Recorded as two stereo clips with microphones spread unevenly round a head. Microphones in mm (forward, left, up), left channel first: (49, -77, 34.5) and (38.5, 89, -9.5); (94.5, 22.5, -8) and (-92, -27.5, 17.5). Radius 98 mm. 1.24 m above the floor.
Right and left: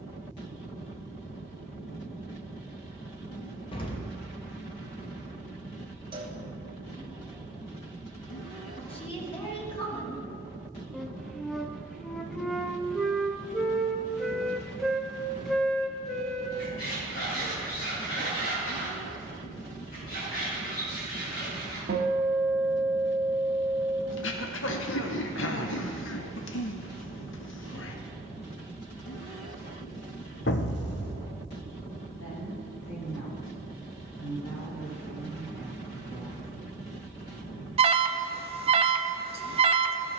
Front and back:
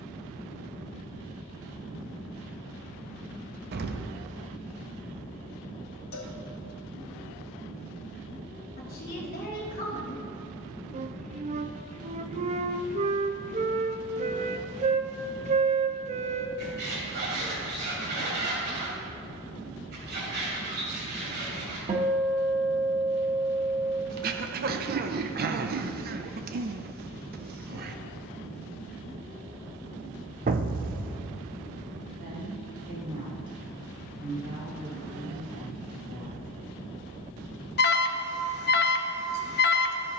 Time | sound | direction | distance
3.7 | an explosion | 140° right | 0.7 m
6.1 | a cowbell | 30° left | 2.0 m
8.8 | a woman speaking | 30° right | 2.5 m
10.9 | a flute | 160° left | 0.5 m
16.6 | a squeak | 130° right | 3 m
21.9 | a guitar | 145° left | 1.1 m
24.1 | throat clearing | 120° right | 0.6 m
30.5 | an explosion | 120° right | 0.7 m
32.1 | a woman speaking | 115° right | 3 m
37.8 | an alarm | 45° left | 0.6 m